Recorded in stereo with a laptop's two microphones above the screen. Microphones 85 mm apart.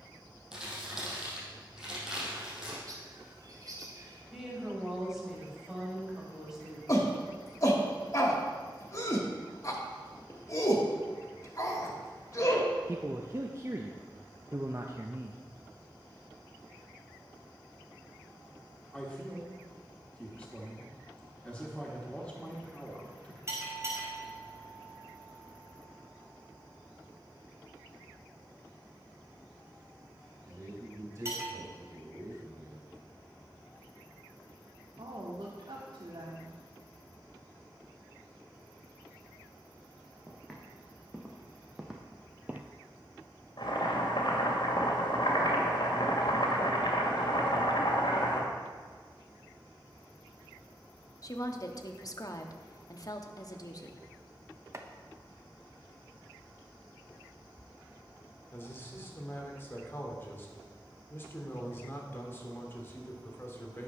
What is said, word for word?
People will hear, hear you, who will not hear me. I feel, he explained, as if I had lost my power. Maybe you did take it away from me. Paul looked up to that. She wanted it to be prescribed and felt it as a duty. As a systematic psychologist, Mister Mill has not done so much as either Professor Bain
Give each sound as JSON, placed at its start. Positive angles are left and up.
{"t": 0.5, "sound": "crumpling", "side_deg": -5, "distance_m": 5.0}
{"t": 2.9, "sound": "a bird", "side_deg": -45, "distance_m": 2.5}
{"t": 4.3, "sound": "a woman speaking", "side_deg": -5, "distance_m": 5.5}
{"t": 6.9, "sound": "a shout", "side_deg": 40, "distance_m": 1.2}
{"t": 12.9, "sound": "a man speaking", "side_deg": -35, "distance_m": 0.8}
{"t": 18.9, "sound": "a man speaking", "side_deg": 10, "distance_m": 1.2}
{"t": 23.5, "sound": "a bell", "side_deg": -35, "distance_m": 4.5}
{"t": 30.4, "sound": "a man speaking", "side_deg": -40, "distance_m": 3.0}
{"t": 35.0, "sound": "a woman speaking", "side_deg": -60, "distance_m": 1.9}
{"t": 40.3, "sound": "footsteps", "side_deg": 5, "distance_m": 4.0}
{"t": 43.6, "sound": "boiling", "side_deg": 65, "distance_m": 2.5}
{"t": 51.2, "sound": "a woman speaking", "side_deg": 45, "distance_m": 1.3}
{"t": 54.7, "sound": "chopping", "side_deg": -35, "distance_m": 0.9}
{"t": 58.5, "sound": "a man speaking", "side_deg": 25, "distance_m": 2.5}